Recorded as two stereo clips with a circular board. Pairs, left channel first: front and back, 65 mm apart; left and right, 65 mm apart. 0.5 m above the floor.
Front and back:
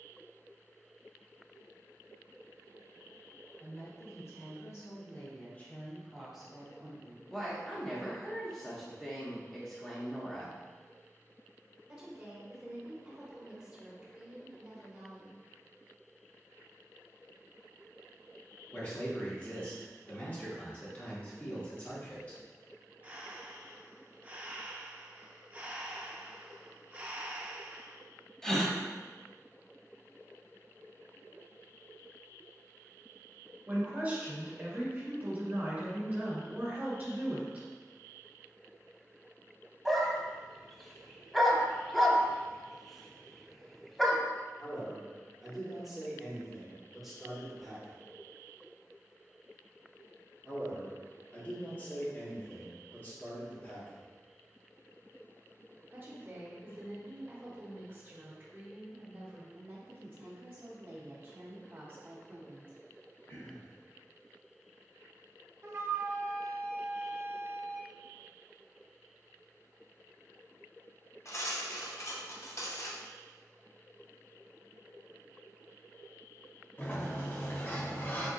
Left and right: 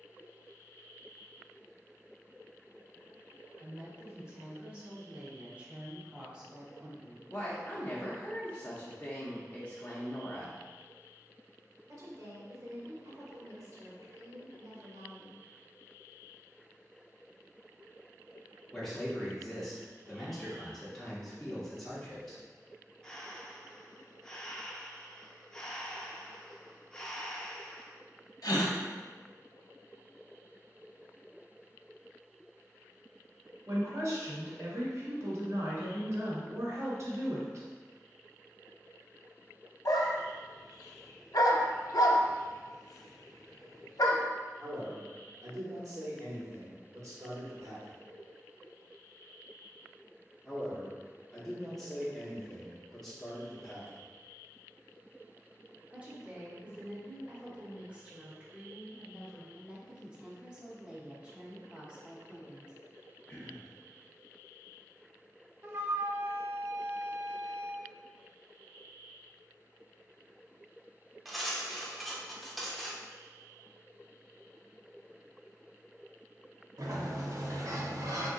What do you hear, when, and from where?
3.6 s a woman speaking: 15° right, 2.0 m; by 7.2 s 165° right, 1.1 m
7.3 s a woman speaking: 70° left, 0.7 m
11.9 s a woman speaking: 100° right, 1.4 m
18.7 s a man speaking: 15° left, 1.0 m
23.0 s breathing: 150° left, 0.5 m
28.4 s a gasp: 80° left, 0.8 m
33.7 s a woman speaking: 115° right, 1.8 m
39.9 s a dog barking: 90° left, 0.6 m
44.6 s a man speaking: 90° right, 1.4 m
50.5 s a man speaking: 15° left, 1.2 m
55.9 s a woman speaking: 150° right, 1.0 m
59.5 s a woman speaking: 150° right, 0.8 m
63.3 s throat clearing: 40° left, 1.6 m
65.6 s a flute: 140° right, 0.6 m
71.2 s cutlery clinking: 5° left, 0.6 m
76.8 s a sliding door: 60° right, 0.6 m